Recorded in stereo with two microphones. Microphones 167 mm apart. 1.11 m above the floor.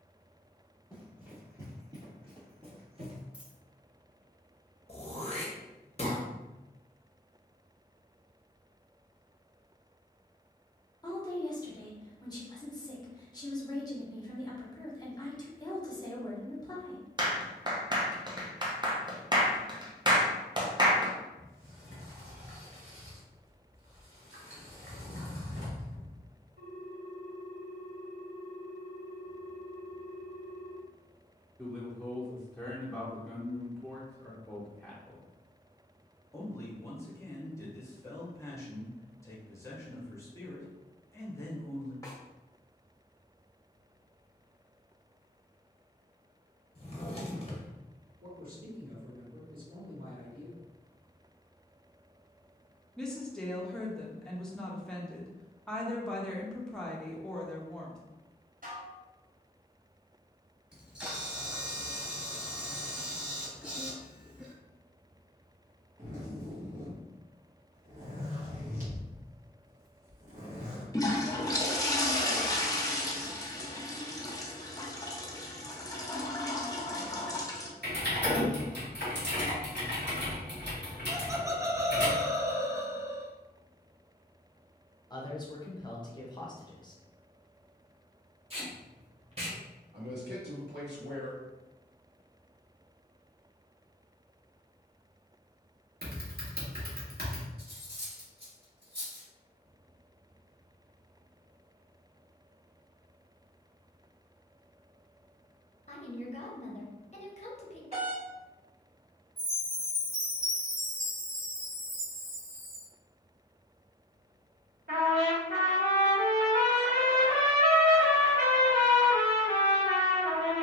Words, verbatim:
All day yesterday, when she wasn't sick, she was raging at me from the upper berth, and I too ill to say a word in reply. Two little holes astern about the gunroom ports are called cattle. Only once again did this fell passion take possession of her spirit, and then only... What we're speaking of, remember, is only my idea. Missus Dale heard them and was not offended, either by their impropriety or their warmth. Others were compelled to give hostages. I must get to a place where... I am your godmother, and have come to be...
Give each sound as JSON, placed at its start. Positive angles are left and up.
{"t": 0.9, "sound": "running footsteps", "side_deg": -5, "distance_m": 1.6}
{"t": 3.3, "sound": "a dropped coin", "side_deg": -10, "distance_m": 0.8}
{"t": 4.9, "sound": "throat clearing", "side_deg": 40, "distance_m": 0.8}
{"t": 11.0, "sound": "a woman speaking", "side_deg": 25, "distance_m": 0.9}
{"t": 17.2, "sound": "a clap", "side_deg": -25, "distance_m": 0.6}
{"t": 21.4, "sound": "a sliding door", "side_deg": -45, "distance_m": 1.7}
{"t": 26.6, "sound": "a ringtone", "side_deg": -85, "distance_m": 1.1}
{"t": 31.6, "sound": "a man speaking", "side_deg": 10, "distance_m": 0.7}
{"t": 36.3, "sound": "a man speaking", "side_deg": 15, "distance_m": 0.9}
{"t": 42.0, "sound": "a snare drum", "side_deg": 20, "distance_m": 1.0}
{"t": 46.8, "sound": "a drawer", "side_deg": 35, "distance_m": 0.8}
{"t": 48.2, "sound": "a man speaking", "side_deg": -60, "distance_m": 1.7}
{"t": 53.0, "sound": "a woman speaking", "side_deg": 5, "distance_m": 0.5}
{"t": 58.6, "sound": "dishes clattering", "side_deg": -55, "distance_m": 0.7}
{"t": 60.7, "sound": "a camera shutter", "side_deg": -5, "distance_m": 1.0}
{"t": 66.0, "sound": "a zipper", "side_deg": -50, "distance_m": 1.3}
{"t": 70.9, "sound": "a toilet flushing", "side_deg": 20, "distance_m": 0.6}
{"t": 77.8, "sound": "typing on a keyboard", "side_deg": -80, "distance_m": 1.9}
{"t": 81.1, "sound": "laughter", "side_deg": -20, "distance_m": 0.5}
{"t": 85.1, "sound": "a man speaking", "side_deg": 25, "distance_m": 0.7}
{"t": 88.5, "sound": "tape being pulled", "side_deg": -35, "distance_m": 1.0}
{"t": 89.9, "sound": "a man speaking", "side_deg": -85, "distance_m": 1.2}
{"t": 96.0, "sound": "typing on a keyboard", "side_deg": -65, "distance_m": 1.0}
{"t": 97.6, "sound": "cutlery clinking", "side_deg": -60, "distance_m": 1.9}
{"t": 105.9, "sound": "a woman speaking", "side_deg": 40, "distance_m": 0.7}
{"t": 107.9, "sound": "a doorbell", "side_deg": -45, "distance_m": 1.8}
{"t": 109.4, "sound": "a chime", "side_deg": -50, "distance_m": 2.0}
{"t": 114.9, "sound": "a trumpet", "side_deg": -80, "distance_m": 1.6}